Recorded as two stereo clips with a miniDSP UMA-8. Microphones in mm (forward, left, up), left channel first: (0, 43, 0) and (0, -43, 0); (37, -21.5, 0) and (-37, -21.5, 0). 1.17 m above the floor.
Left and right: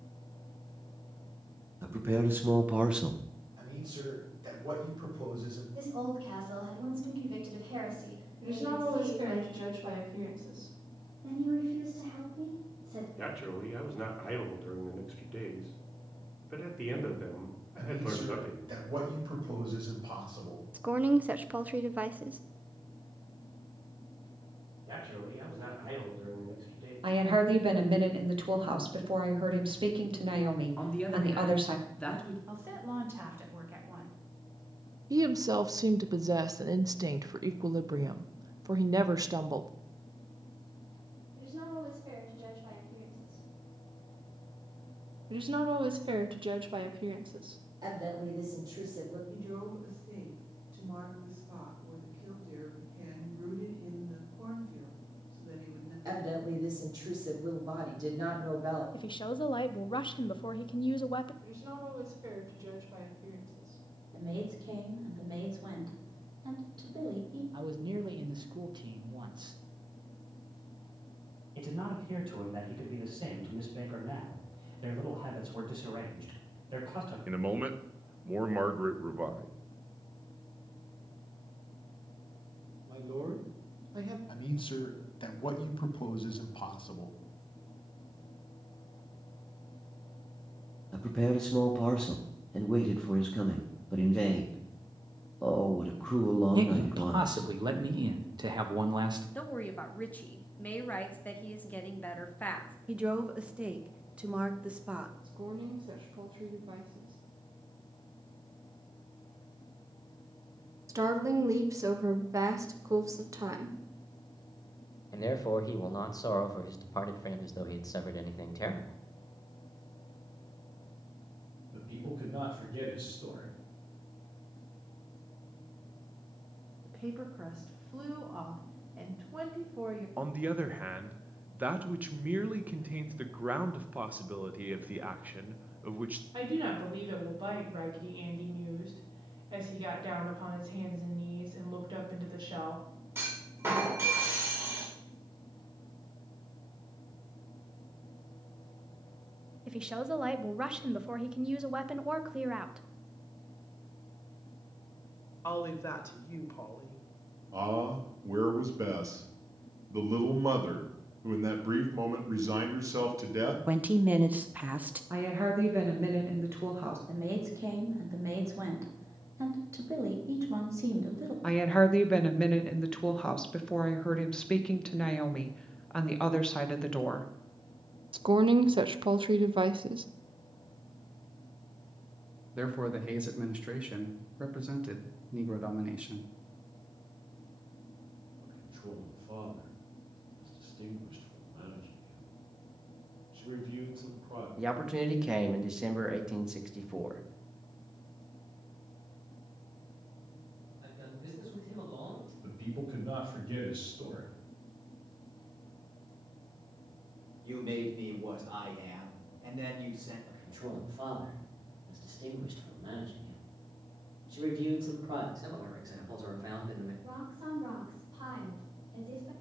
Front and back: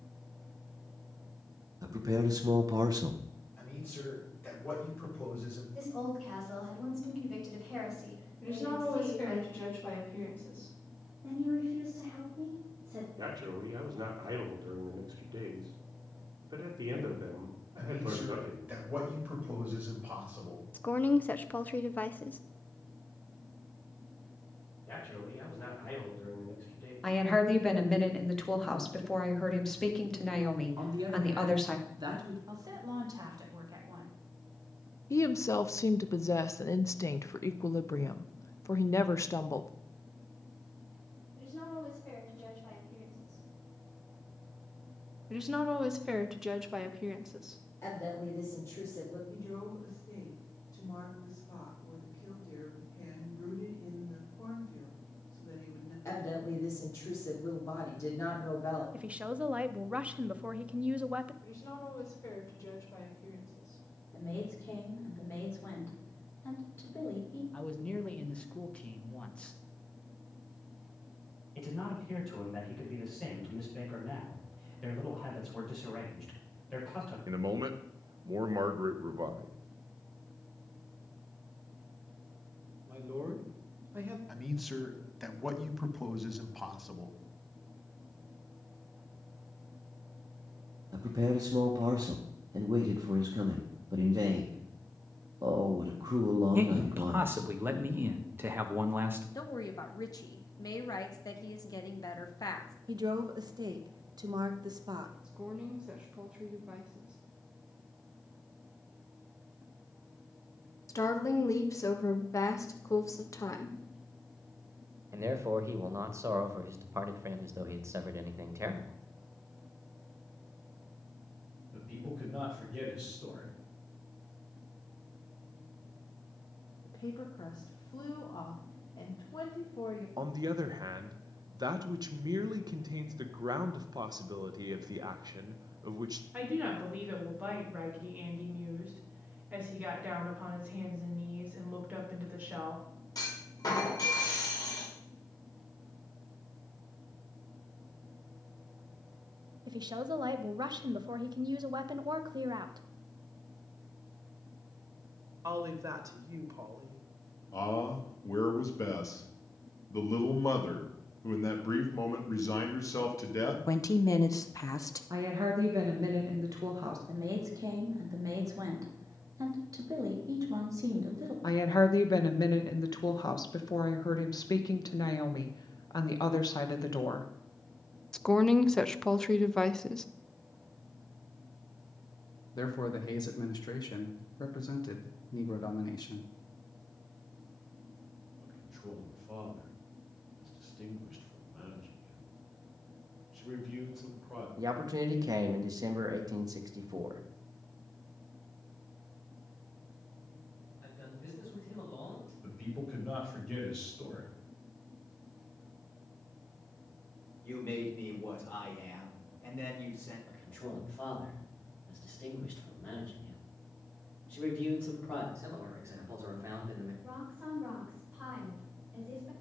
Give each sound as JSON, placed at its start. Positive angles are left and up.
{"t": 1.8, "sound": "a man speaking", "azimuth_deg": -150, "distance_m": 1.4}
{"t": 3.6, "sound": "a man speaking", "azimuth_deg": -65, "distance_m": 6.5}
{"t": 5.7, "sound": "a woman speaking", "azimuth_deg": -90, "distance_m": 6.5}
{"t": 8.4, "sound": "a woman speaking", "azimuth_deg": -65, "distance_m": 5.5}
{"t": 11.2, "sound": "a woman speaking", "azimuth_deg": -125, "distance_m": 3.5}
{"t": 13.2, "sound": "a man speaking", "azimuth_deg": -175, "distance_m": 2.5}
{"t": 17.8, "sound": "a man speaking", "azimuth_deg": -105, "distance_m": 6.0}
{"t": 20.7, "sound": "a woman speaking", "azimuth_deg": -40, "distance_m": 0.6}
{"t": 24.9, "sound": "a man speaking", "azimuth_deg": -70, "distance_m": 5.5}
{"t": 27.0, "sound": "a woman speaking", "azimuth_deg": -85, "distance_m": 1.6}
{"t": 30.8, "sound": "a man speaking", "azimuth_deg": 170, "distance_m": 2.5}
{"t": 32.5, "sound": "a woman speaking", "azimuth_deg": -155, "distance_m": 2.5}
{"t": 35.1, "sound": "a woman speaking", "azimuth_deg": -45, "distance_m": 0.7}
{"t": 41.4, "sound": "a woman speaking", "azimuth_deg": -75, "distance_m": 5.5}
{"t": 45.3, "sound": "a woman speaking", "azimuth_deg": -95, "distance_m": 1.2}
{"t": 47.8, "sound": "a woman speaking", "azimuth_deg": -55, "distance_m": 4.5}
{"t": 49.3, "sound": "a woman speaking", "azimuth_deg": -45, "distance_m": 3.5}
{"t": 56.0, "sound": "a woman speaking", "azimuth_deg": -50, "distance_m": 2.5}
{"t": 58.9, "sound": "a woman speaking", "azimuth_deg": 110, "distance_m": 0.7}
{"t": 61.4, "sound": "a woman speaking", "azimuth_deg": -45, "distance_m": 4.0}
{"t": 64.1, "sound": "a woman speaking", "azimuth_deg": -55, "distance_m": 4.0}
{"t": 67.5, "sound": "a man speaking", "azimuth_deg": -75, "distance_m": 1.3}
{"t": 71.5, "sound": "a man speaking", "azimuth_deg": -85, "distance_m": 6.0}
{"t": 77.3, "sound": "a man speaking", "azimuth_deg": -160, "distance_m": 0.9}
{"t": 82.9, "sound": "a man speaking", "azimuth_deg": -120, "distance_m": 1.9}
{"t": 84.3, "sound": "a man speaking", "azimuth_deg": 90, "distance_m": 1.1}
{"t": 90.9, "sound": "a man speaking", "azimuth_deg": 170, "distance_m": 1.2}
{"t": 96.5, "sound": "a man speaking", "azimuth_deg": -120, "distance_m": 1.3}
{"t": 99.3, "sound": "a woman speaking", "azimuth_deg": 20, "distance_m": 1.3}
{"t": 102.9, "sound": "a woman speaking", "azimuth_deg": -165, "distance_m": 1.1}
{"t": 105.2, "sound": "a woman speaking", "azimuth_deg": -105, "distance_m": 1.3}
{"t": 110.9, "sound": "a woman speaking", "azimuth_deg": -40, "distance_m": 1.4}
{"t": 115.1, "sound": "a man speaking", "azimuth_deg": 135, "distance_m": 1.1}
{"t": 121.7, "sound": "a man speaking", "azimuth_deg": -90, "distance_m": 6.0}
{"t": 126.8, "sound": "a woman speaking", "azimuth_deg": -15, "distance_m": 1.3}
{"t": 130.2, "sound": "a man speaking", "azimuth_deg": -160, "distance_m": 0.9}
{"t": 136.3, "sound": "a woman speaking", "azimuth_deg": -110, "distance_m": 3.5}
{"t": 143.2, "sound": "a clunk", "azimuth_deg": -30, "distance_m": 3.0}
{"t": 149.7, "sound": "a woman speaking", "azimuth_deg": -170, "distance_m": 0.8}
{"t": 155.4, "sound": "a woman speaking", "azimuth_deg": 145, "distance_m": 1.3}
{"t": 157.5, "sound": "a man speaking", "azimuth_deg": -40, "distance_m": 1.7}
{"t": 163.7, "sound": "a woman speaking", "azimuth_deg": -25, "distance_m": 0.9}
{"t": 165.1, "sound": "a woman speaking", "azimuth_deg": -150, "distance_m": 1.6}
{"t": 167.1, "sound": "a woman speaking", "azimuth_deg": -145, "distance_m": 2.5}
{"t": 171.4, "sound": "a woman speaking", "azimuth_deg": 10, "distance_m": 1.1}
{"t": 178.1, "sound": "a woman speaking", "azimuth_deg": -80, "distance_m": 0.6}
{"t": 182.6, "sound": "a man speaking", "azimuth_deg": -15, "distance_m": 1.0}
{"t": 188.4, "sound": "a man speaking", "azimuth_deg": -90, "distance_m": 4.0}
{"t": 194.6, "sound": "a man speaking", "azimuth_deg": -170, "distance_m": 1.4}
{"t": 200.8, "sound": "a man speaking", "azimuth_deg": -55, "distance_m": 5.5}
{"t": 202.4, "sound": "a man speaking", "azimuth_deg": -80, "distance_m": 6.0}
{"t": 207.4, "sound": "a man speaking", "azimuth_deg": -60, "distance_m": 4.0}
{"t": 210.3, "sound": "a man speaking", "azimuth_deg": -70, "distance_m": 6.5}
{"t": 215.3, "sound": "a man speaking", "azimuth_deg": -135, "distance_m": 3.5}
{"t": 217.0, "sound": "a woman speaking", "azimuth_deg": -105, "distance_m": 6.5}